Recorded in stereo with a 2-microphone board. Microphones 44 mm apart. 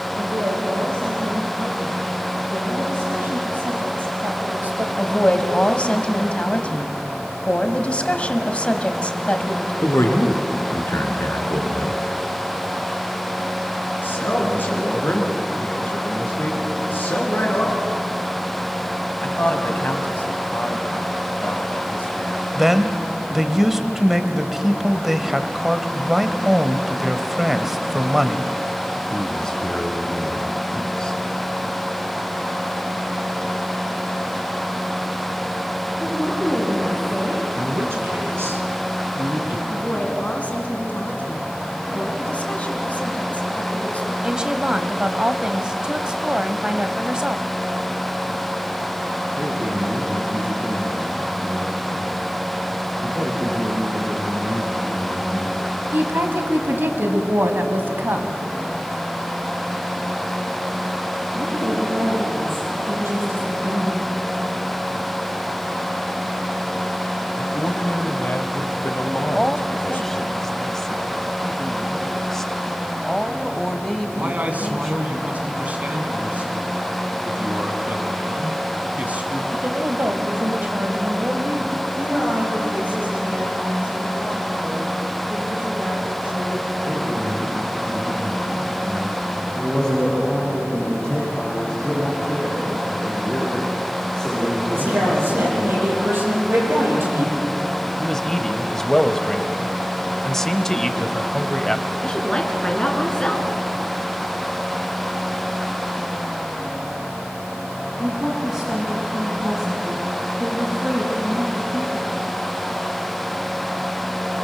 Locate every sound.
0.1 s a woman speaking: 65° right (ahead or behind), 6.5 m; by 4.9 s 35° right (ahead or behind), 1.8 m
5.0 s a woman speaking: 25° left (ahead or behind), 1.8 m
9.8 s a man speaking: 70° left (ahead or behind), 3 m
14.0 s a man speaking: 45° left (ahead or behind), 4.5 m
19.2 s a man speaking: 45° left (ahead or behind), 2.5 m
22.5 s a man speaking: 5° right (ahead or behind), 1.3 m
29.1 s a man speaking: 15° left (ahead or behind), 2.5 m
36.0 s a woman speaking: 5° left (ahead or behind), 5.5 m
37.5 s a man speaking: 65° right (ahead or behind), 4.5 m
39.7 s a woman speaking: 35° left (ahead or behind), 3.5 m
44.2 s a woman speaking: 20° right (ahead or behind), 1.3 m
49.4 s a man speaking: 40° right (ahead or behind), 4.5 m
55.9 s a woman speaking: 55° right (ahead or behind), 2 m
61.3 s a woman speaking: 80° right, 9 m
67.4 s a man speaking: 45° left (ahead or behind), 1.2 m
69.3 s a woman speaking: 5° left (ahead or behind), 1.4 m
74.1 s a man speaking: 35° right (ahead or behind), 3 m
79.5 s a woman speaking: 45° right (ahead or behind), 1.5 m
81.9 s a woman speaking: 35° right (ahead or behind), 9 m
86.8 s a man speaking: 25° right (ahead or behind), 6 m
89.5 s a man speaking: 15° left (ahead or behind), 7 m
94.7 s a man speaking: 55° right (ahead or behind), 9 m
98.0 s a man speaking: 10° left (ahead or behind), 1.2 m
102.0 s a woman speaking: 20° left (ahead or behind), 3.5 m
108.0 s a woman speaking: 10° right (ahead or behind), 3 m